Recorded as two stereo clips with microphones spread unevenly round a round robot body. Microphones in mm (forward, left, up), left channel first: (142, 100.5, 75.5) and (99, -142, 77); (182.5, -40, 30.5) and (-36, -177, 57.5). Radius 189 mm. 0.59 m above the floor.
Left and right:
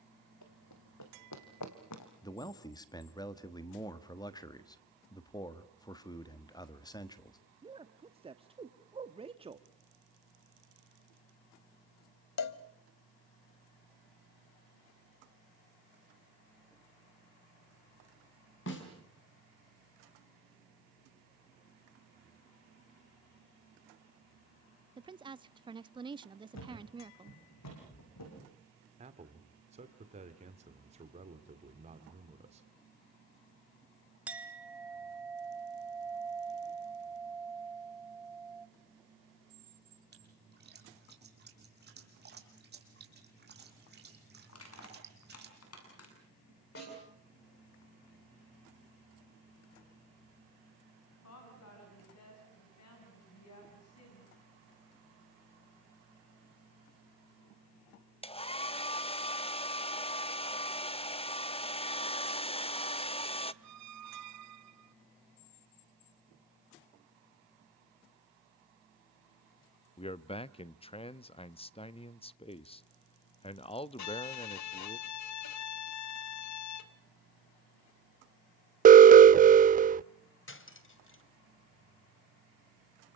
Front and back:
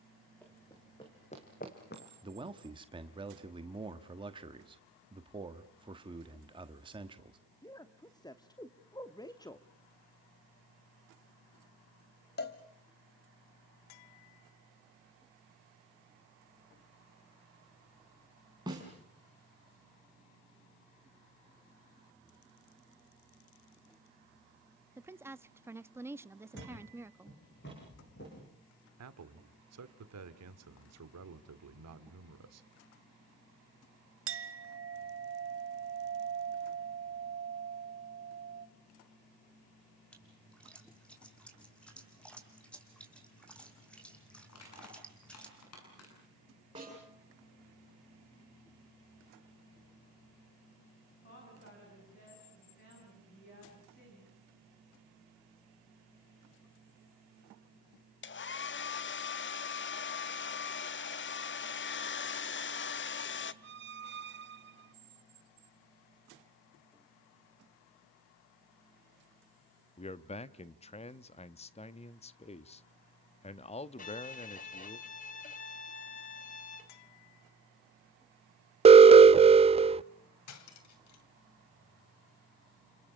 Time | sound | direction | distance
0.4 | running footsteps | 120° left | 2.5 m
2.2 | a man speaking | 145° left | 1.2 m
7.6 | a man speaking | 35° right | 1.1 m
12.4 | a cowbell | 95° left | 0.7 m
18.7 | a snare drum | 135° left | 3 m
25.0 | a woman speaking | 65° right | 0.6 m
26.5 | a thud | 95° left | 8.5 m
29.0 | a man speaking | 165° right | 1.7 m
34.3 | a clink | 175° left | 0.9 m
40.1 | a splash | 55° right | 4.5 m
44.5 | crushing | 70° left | 8.5 m
46.8 | a snare drum | 135° left | 7.5 m
51.2 | a woman speaking | 95° left | 7 m
58.2 | a hair dryer | 15° left | 1.0 m
63.6 | a squeak | 100° right | 0.7 m
70.0 | a man speaking | 40° left | 0.8 m
74.0 | a violin | 105° left | 0.7 m
78.8 | an alarm | 90° right | 0.5 m
80.5 | cutlery clinking | 45° left | 2.5 m